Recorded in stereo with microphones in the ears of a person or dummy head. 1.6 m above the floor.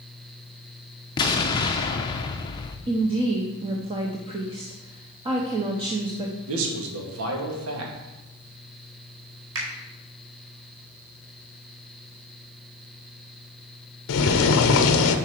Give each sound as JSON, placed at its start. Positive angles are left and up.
{"t": 1.2, "sound": "an explosion", "side_deg": 20, "distance_m": 0.7}
{"t": 2.9, "sound": "a woman speaking", "side_deg": -25, "distance_m": 0.9}
{"t": 6.5, "sound": "a man speaking", "side_deg": -80, "distance_m": 2.0}
{"t": 9.6, "sound": "a finger snap", "side_deg": -75, "distance_m": 4.5}
{"t": 14.1, "sound": "boiling", "side_deg": 70, "distance_m": 1.0}